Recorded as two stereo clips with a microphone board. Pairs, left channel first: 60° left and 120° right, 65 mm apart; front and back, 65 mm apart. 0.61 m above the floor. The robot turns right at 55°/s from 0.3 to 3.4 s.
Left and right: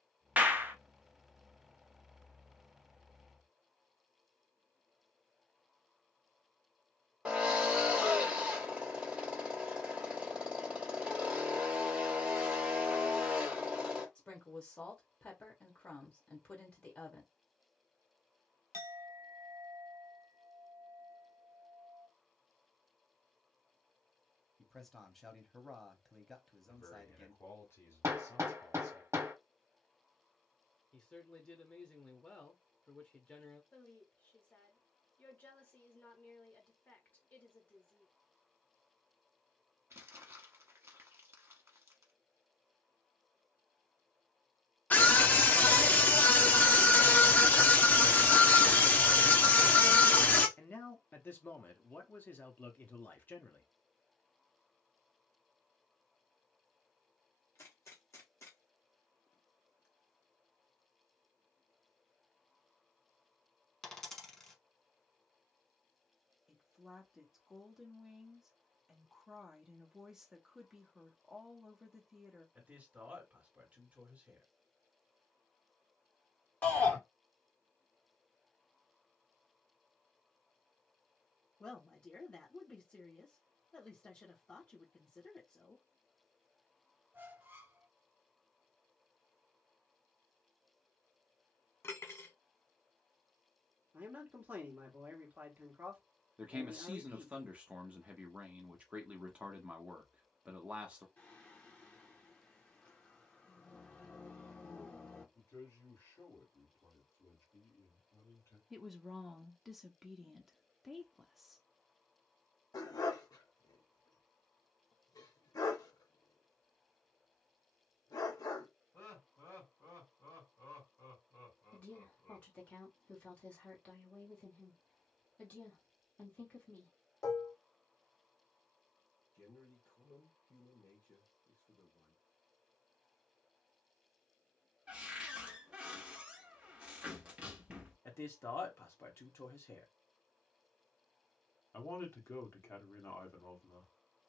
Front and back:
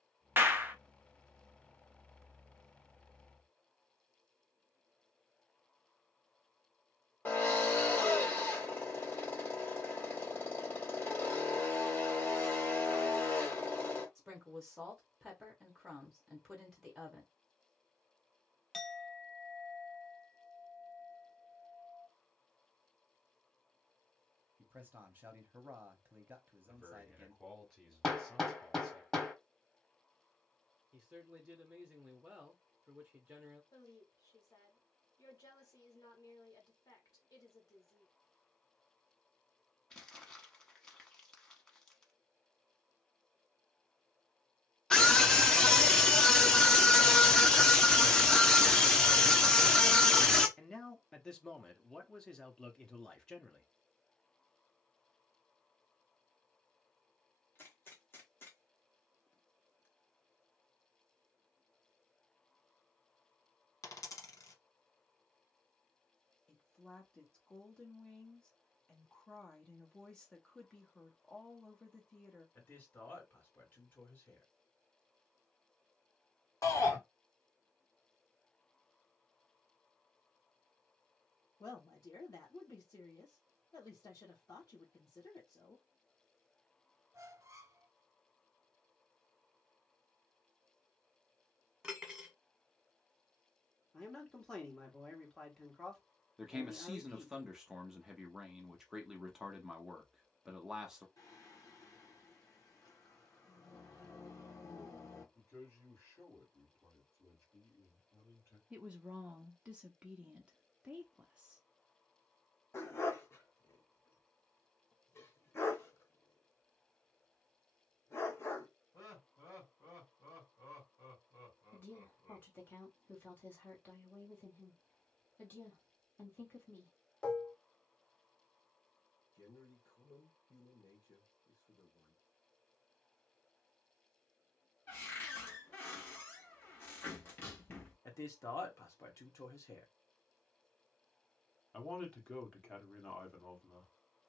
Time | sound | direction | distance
0.4 | a clap | 165° right | 0.5 m
7.2 | a drill | 50° right | 1.9 m
14.2 | a woman speaking | 90° left | 1.0 m
18.7 | a clink | 85° right | 0.6 m
24.6 | a man speaking | 145° left | 0.9 m
26.7 | a man speaking | 85° left | 1.7 m
28.0 | hammering | 80° right | 1.3 m
30.9 | a man speaking | 120° left | 0.7 m
33.7 | a woman speaking | straight ahead | 1.6 m
39.9 | crumpling | 75° right | 0.9 m
44.9 | a scream | 65° left | 0.8 m
50.6 | a man speaking | 65° left | 0.6 m
57.5 | a gunshot | 40° left | 1.2 m
63.8 | a dropped coin | 20° right | 1.0 m
66.5 | a woman speaking | 50° right | 1.0 m
72.5 | a man speaking | 55° right | 2 m
76.6 | a shout | straight ahead | 1.9 m
81.6 | a woman speaking | straight ahead | 1.3 m
87.1 | a squeak | 170° right | 0.5 m
91.8 | cutlery clinking | 100° left | 1.1 m
93.9 | a man speaking | 75° right | 1.3 m
96.4 | a man speaking | 110° right | 0.8 m
101.2 | singing | straight ahead | 1.3 m
105.3 | a man speaking | 40° left | 2 m
108.7 | a woman speaking | 155° left | 0.5 m
112.7 | a dog barking | 45° left | 0.8 m
118.9 | laughter | 15° left | 2.5 m
121.7 | a woman speaking | 20° left | 1.2 m
127.2 | dishes clattering | 70° left | 0.6 m
129.3 | a man speaking | 20° left | 1.4 m
134.9 | a cupboard door | 55° right | 1.1 m
138.1 | a man speaking | 25° left | 1.1 m
141.7 | a man speaking | 65° left | 0.9 m